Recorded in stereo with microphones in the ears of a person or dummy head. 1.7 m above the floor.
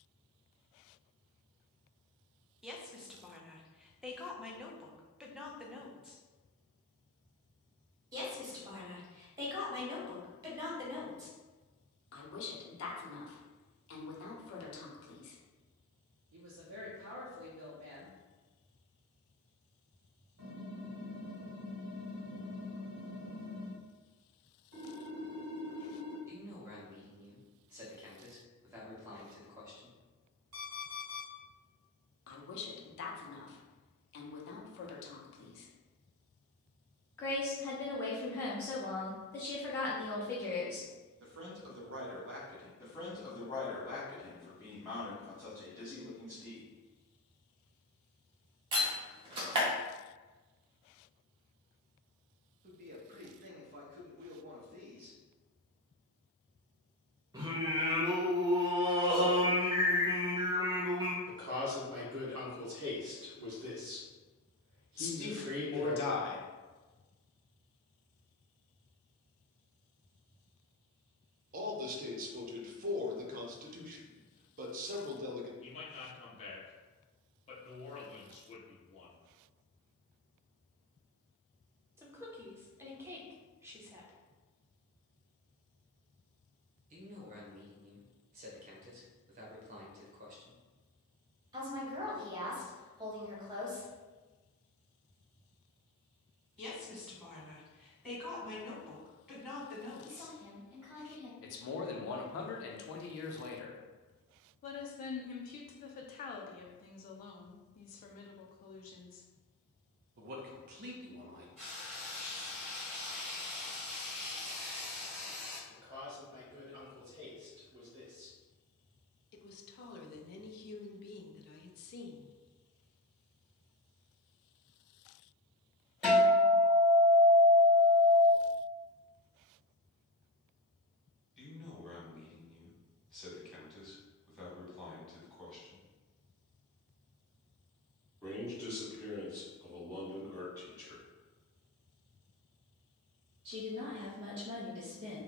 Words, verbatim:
Yes, Mister Barnard. They got my notebook, but not the notes. Yes, Mister Barnard. They got my notebook, but not the notes. I wish it. That's enough. And without further talk, please. He was a very powerfully built man. Do you know where I'm meeting you? Said the Countess, without replying to the question. I wish it. That's enough. And without further talk, please. Grace had been away from home so long that she had forgotten the old figures. The friends of the rider laughed at him. The friends of the rider laughed at him for being mounted on such a dizzy-looking steed. It would be a pretty thing if I couldn't wield one of these. The cause of my good uncle's haste was this: he be free or die. All the states voted for the Constitution, but several delegates... He might not come back, but New Orleans would be one. Some cookies and a cake, she said. Do you know where I'm meeting you? Said the Countess, without replying to the question. How's my girl? He asked, holding her close. Yes, Mister Barnard. They got my notebook, but not the notes. We saw him and conjured him. It's more than one hundred twenty years later. Let us then impute to the fatality of things alone these formidable collusions. But what completely one might be. The cause of my good uncle's haste was this. It was taller than any human being that I had seen. Do you know where I'm meeting you? Said the Countess, without replying to the question. Strange disappearance of a London art teacher. She did not have much money to spend.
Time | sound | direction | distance
2.6 | a woman speaking | centre (ahead or behind) | 0.6 m
8.1 | a woman speaking | 15° right (ahead or behind) | 1.0 m
12.1 | a woman speaking | 70° left (ahead or behind) | 1.1 m
16.3 | a woman speaking | 65° right (ahead or behind) | 0.7 m
20.4 | typing on a keyboard | 40° right (ahead or behind) | 1.8 m
26.3 | a man speaking | 15° right (ahead or behind) | 0.9 m
30.5 | an alarm clock | 45° right (ahead or behind) | 1.9 m
32.3 | a woman speaking | 60° left (ahead or behind) | 0.9 m
37.2 | a woman speaking | 15° left (ahead or behind) | 0.5 m
41.2 | a man speaking | 65° right (ahead or behind) | 0.8 m
42.8 | a man speaking | 15° left (ahead or behind) | 1.1 m
48.7 | a door slam | 25° right (ahead or behind) | 0.5 m
52.6 | a man speaking | 40° right (ahead or behind) | 0.9 m
57.3 | singing | 20° right (ahead or behind) | 0.6 m
61.3 | a man speaking | 70° right (ahead or behind) | 1.3 m
65.0 | a man speaking | 75° left (ahead or behind) | 1.2 m
71.5 | a man speaking | 45° right (ahead or behind) | 0.6 m
75.6 | a man speaking | 35° left (ahead or behind) | 0.9 m
82.0 | a woman speaking | 15° right (ahead or behind) | 0.7 m
86.9 | a man speaking | 40° right (ahead or behind) | 0.8 m
91.5 | a woman speaking | 20° right (ahead or behind) | 1.0 m
96.6 | a woman speaking | centre (ahead or behind) | 1.5 m
100.0 | a woman speaking | 5° right (ahead or behind) | 1.5 m
101.4 | a man speaking | 70° left (ahead or behind) | 0.7 m
104.6 | a woman speaking | 45° left (ahead or behind) | 0.5 m
110.2 | a man speaking | 40° right (ahead or behind) | 0.6 m
111.6 | frying | centre (ahead or behind) | 1.9 m
115.7 | a man speaking | 10° right (ahead or behind) | 0.7 m
119.3 | a woman speaking | 50° left (ahead or behind) | 0.7 m
126.0 | a guitar | 5° left (ahead or behind) | 1.7 m
131.4 | a man speaking | centre (ahead or behind) | 1.4 m
138.2 | a man speaking | 5° right (ahead or behind) | 1.2 m
143.4 | a woman speaking | 20° right (ahead or behind) | 0.6 m